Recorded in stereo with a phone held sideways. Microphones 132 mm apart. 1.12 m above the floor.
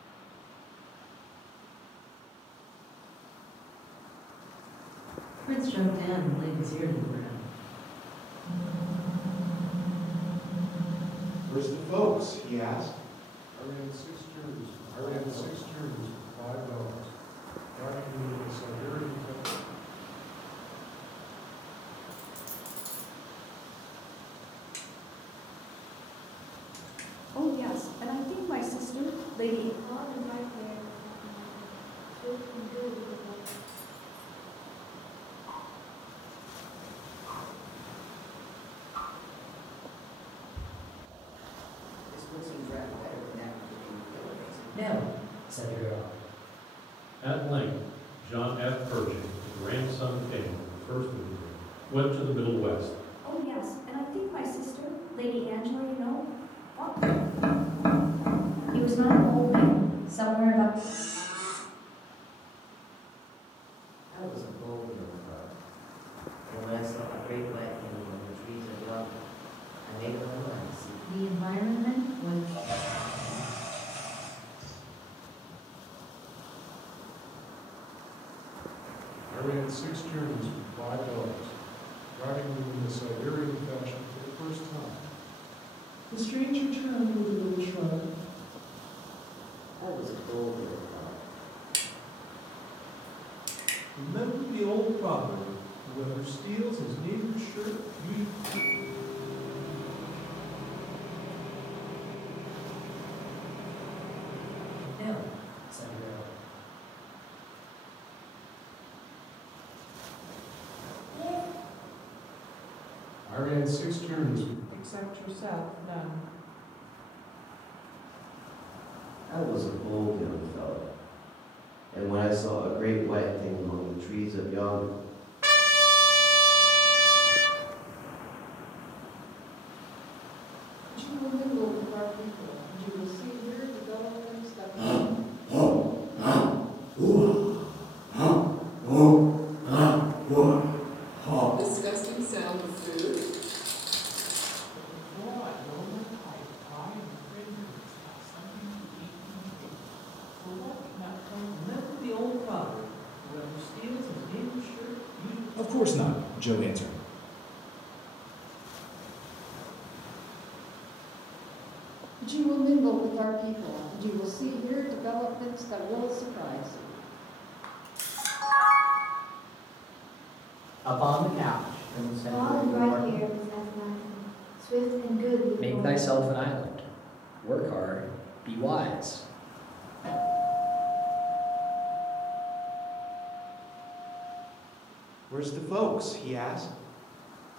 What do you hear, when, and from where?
5.5 s a woman speaking: 55° left (ahead or behind), 1.5 m
8.4 s typing on a keyboard: 30° left (ahead or behind), 1.9 m
11.5 s a man speaking: 65° left (ahead or behind), 1.3 m
13.5 s a man speaking: 35° left (ahead or behind), 1.0 m
14.9 s a man speaking: 10° left (ahead or behind), 1.1 m
19.4 s a snare drum: 5° right (ahead or behind), 0.8 m
22.1 s a dropped coin: 45° right (ahead or behind), 0.8 m
24.7 s a crack: 25° left (ahead or behind), 1.1 m
27.4 s a woman speaking: 25° left (ahead or behind), 0.5 m
29.8 s a woman speaking: 60° left (ahead or behind), 1.1 m
33.5 s cutlery clinking: 65° left (ahead or behind), 1.9 m
35.5 s a whoosh: 40° left (ahead or behind), 1.3 m
42.1 s a man speaking: 25° left (ahead or behind), 1.1 m
44.8 s a man speaking: 10° right (ahead or behind), 0.9 m
47.2 s a man speaking: 25° left (ahead or behind), 1.9 m
53.2 s a woman speaking: 25° left (ahead or behind), 1.2 m
57.0 s tapping: 30° left (ahead or behind), 0.6 m
58.7 s a woman speaking: 50° left (ahead or behind), 2.0 m
60.8 s a squeak: 35° left (ahead or behind), 1.8 m
64.1 s a man speaking: 50° left (ahead or behind), 1.7 m
71.0 s a woman speaking: 10° left (ahead or behind), 0.7 m
72.5 s a toilet flushing: 60° left (ahead or behind), 1.7 m
79.3 s a man speaking: 5° left (ahead or behind), 0.7 m
86.1 s a woman speaking: 55° left (ahead or behind), 1.6 m
89.8 s a man speaking: 75° right (ahead or behind), 0.5 m
91.7 s a crack: 35° right (ahead or behind), 0.6 m
94.0 s a man speaking: 20° right (ahead or behind), 0.7 m
98.4 s a microwave: 70° left (ahead or behind), 0.8 m
105.0 s a man speaking: 85° left, 1.3 m
111.1 s a child speaking: 15° left (ahead or behind), 1.0 m
113.2 s a man speaking: 30° left (ahead or behind), 1.7 m
114.7 s a woman speaking: 40° right (ahead or behind), 0.6 m
119.3 s a man speaking: 15° left (ahead or behind), 1.4 m
125.4 s a trumpet: 20° right (ahead or behind), 0.6 m
130.9 s a woman speaking: 45° left (ahead or behind), 1.2 m
134.8 s a shout: 70° left (ahead or behind), 1.8 m
141.6 s crumpling: 35° right (ahead or behind), 0.6 m
144.7 s a woman speaking: 60° left (ahead or behind), 1.2 m
151.5 s a man speaking: 55° left (ahead or behind), 2.0 m
155.6 s a man speaking: 70° left (ahead or behind), 0.5 m
162.2 s a woman speaking: 35° right (ahead or behind), 0.5 m
167.6 s a camera shutter: 20° right (ahead or behind), 0.6 m
170.8 s a man speaking: 75° left (ahead or behind), 1.7 m
172.3 s a woman speaking: 20° left (ahead or behind), 1.9 m
175.6 s a man speaking: 10° left (ahead or behind), 0.5 m
180.0 s a guitar: 15° left (ahead or behind), 1.3 m
185.3 s a man speaking: centre (ahead or behind), 0.6 m